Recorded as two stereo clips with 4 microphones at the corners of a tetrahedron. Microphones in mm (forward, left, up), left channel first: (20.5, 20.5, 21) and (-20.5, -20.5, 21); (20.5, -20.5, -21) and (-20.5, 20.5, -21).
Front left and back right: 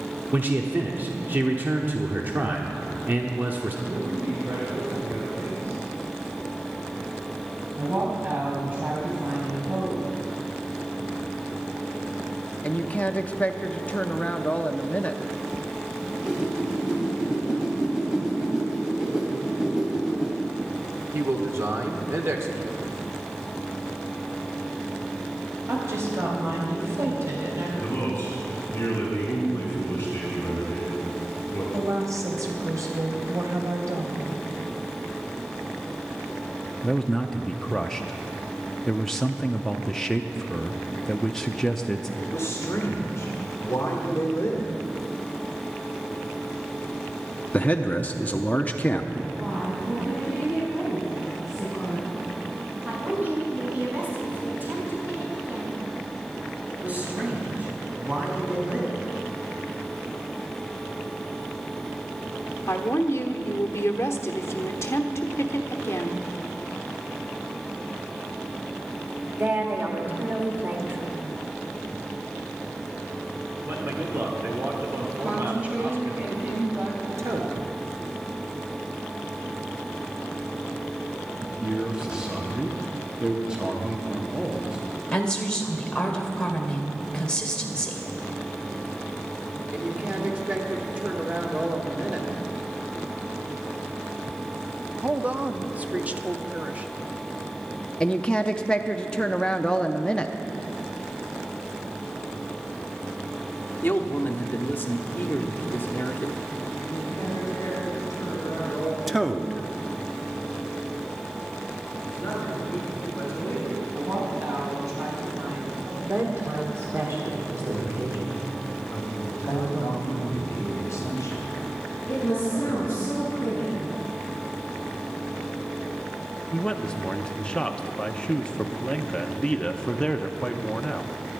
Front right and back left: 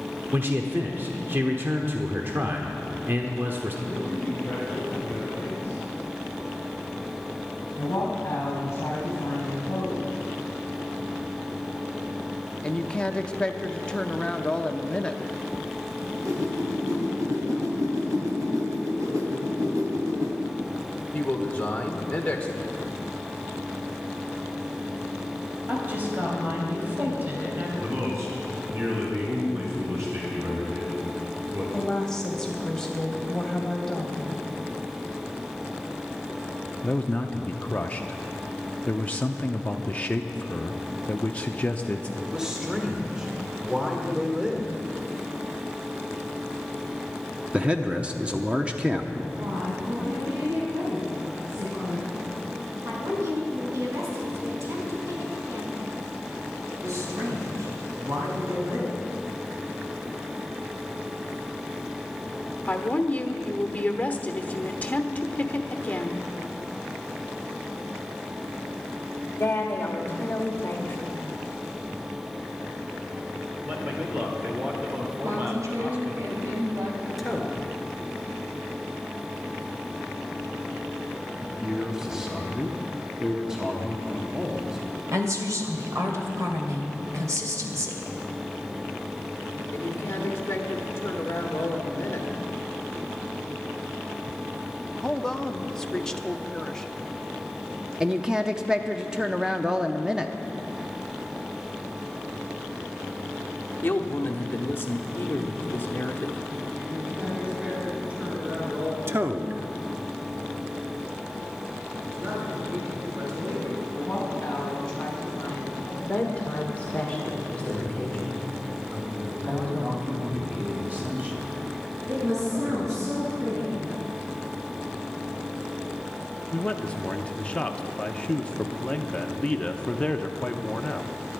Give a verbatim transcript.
When she had finished, she returned to her tribe and was for I walked out and tried to find her clothes. And you can't expect her to turn around all in a minute. He will design and execute. I've just got my new fainted in it. The most nearly the only foolish thing you ever did. Alas, said Sir Percival, what have I done? That was not to be crushed. There was something about the shape of her that which suggested it was strange. Why do they live? The headdress is a large cap. I warn you, you will be arrested if you attempt to pick it again. There they are, eternally thankful. But my good luck, they walked up on the floor lounge. Years of society, they were talking on all. Answers on the art of governing consistency. And you can't expect them to turn around all in a minute. Hold on, screeched old Parrish. And you can't expect her to turn around all in a minute. The old woman had been listening eagerly to this narrative. Toad. Bedtime specialist facilitating. It must sound so pretty. We went this morning to the shops to buy shoes for Palenka and Lita, for theirs are quite worn out.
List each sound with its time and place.
0.3 s a man speaking: 175° left, 1.2 m
3.9 s a man speaking: 105° right, 7 m
7.8 s a woman speaking: 85° right, 3.5 m
12.6 s a woman speaking: 10° left, 0.8 m
16.0 s a whoosh: 145° left, 2.5 m
21.1 s a man speaking: 105° right, 1.6 m
25.7 s a woman speaking: 170° right, 3 m
27.8 s a man speaking: 95° left, 6 m
31.7 s a woman speaking: 125° right, 2.5 m
36.8 s a man speaking: 30° right, 0.6 m
42.2 s a man speaking: 60° left, 2 m
47.5 s a man speaking: 85° left, 0.7 m
49.3 s a woman speaking: 135° left, 3.5 m
52.9 s a woman speaking: 170° left, 5 m
56.7 s a man speaking: 165° left, 3.5 m
62.7 s a woman speaking: 15° left, 1.1 m
69.4 s a woman speaking: 90° right, 2 m
73.7 s a man speaking: 165° right, 2 m
75.2 s a woman speaking: 160° left, 3 m
77.2 s a man speaking: 135° right, 2.5 m
81.4 s a man speaking: 170° right, 1.2 m
85.1 s a woman speaking: 120° left, 2 m
89.7 s a woman speaking: 80° right, 2 m
95.0 s a woman speaking: 115° right, 0.7 m
98.0 s a woman speaking: 85° left, 0.6 m
103.8 s a man speaking: 5° right, 1.1 m
106.8 s a woman speaking: 70° left, 5 m
109.1 s a man speaking: 135° left, 0.8 m
112.0 s a man speaking: 95° left, 5.5 m
113.9 s a woman speaking: 120° right, 5 m
116.0 s a woman speaking: 105° right, 1.7 m
118.9 s a man speaking: 75° left, 2.5 m
122.1 s a woman speaking: 105° left, 7 m
126.5 s a man speaking: 5° right, 0.7 m